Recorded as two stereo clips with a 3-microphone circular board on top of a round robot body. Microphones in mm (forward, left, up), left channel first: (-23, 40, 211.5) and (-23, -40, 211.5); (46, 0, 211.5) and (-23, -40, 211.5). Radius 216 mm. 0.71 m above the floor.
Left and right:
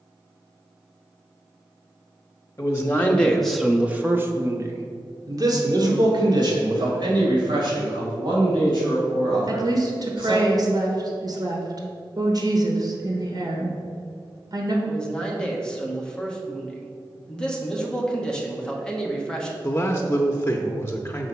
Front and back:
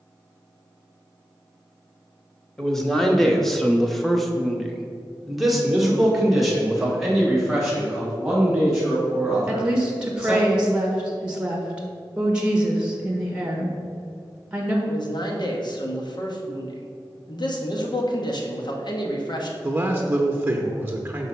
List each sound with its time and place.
2.6 s a man speaking: 110° left, 1.2 m; by 10.5 s 65° right, 4.5 m
9.5 s a woman speaking: 75° right, 1.4 m
14.8 s a man speaking: 10° left, 1.3 m
19.6 s a man speaking: 150° left, 0.7 m